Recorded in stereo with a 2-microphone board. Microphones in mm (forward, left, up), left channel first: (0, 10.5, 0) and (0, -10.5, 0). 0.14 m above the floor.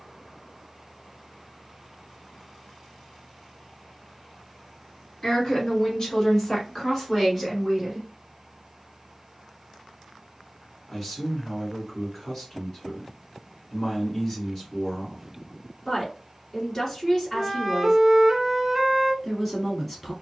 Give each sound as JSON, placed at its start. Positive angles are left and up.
{"t": 5.2, "sound": "a woman speaking", "side_deg": 50, "distance_m": 1.9}
{"t": 10.9, "sound": "a man speaking", "side_deg": 30, "distance_m": 1.6}
{"t": 15.8, "sound": "a woman speaking", "side_deg": 35, "distance_m": 1.8}
{"t": 17.3, "sound": "a flute", "side_deg": -15, "distance_m": 0.6}
{"t": 19.2, "sound": "a woman speaking", "side_deg": 15, "distance_m": 1.4}